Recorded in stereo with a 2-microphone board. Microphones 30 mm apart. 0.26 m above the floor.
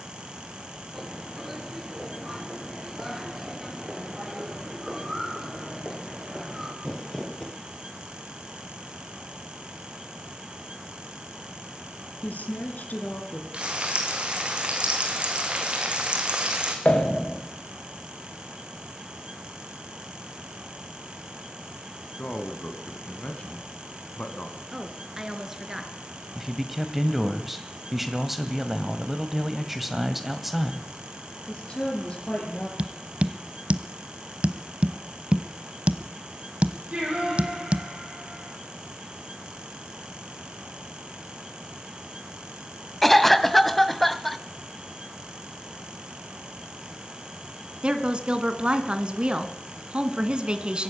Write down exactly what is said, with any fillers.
He snatched it off with Doll would vote for the convention, but not. Oh, I almost forgot. If he be kept indoors, he should also be allowed a little daily exercise outside. His tone was quite knocked. There goes Gilbert Blythe on his wheel, home for his vacation.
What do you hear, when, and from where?
0.9 s a bird: 5° right (ahead or behind), 3.5 m
6.8 s crumpling: 20° left (ahead or behind), 4.5 m
12.2 s a woman speaking: 70° left (ahead or behind), 3.5 m
13.5 s frying: 35° right (ahead or behind), 3 m
16.9 s a pop: 50° left (ahead or behind), 4.5 m
22.2 s a man speaking: 45° left (ahead or behind), 1.9 m
24.7 s a woman speaking: 15° right (ahead or behind), 3.5 m
26.4 s a man speaking: 5° right (ahead or behind), 1.5 m
31.5 s a woman speaking: 45° left (ahead or behind), 5.5 m
32.8 s tapping: 45° right (ahead or behind), 1.1 m
36.9 s singing: 45° right (ahead or behind), 10 m
43.0 s a cough: 5° left (ahead or behind), 1.3 m
47.8 s a woman speaking: 35° right (ahead or behind), 2 m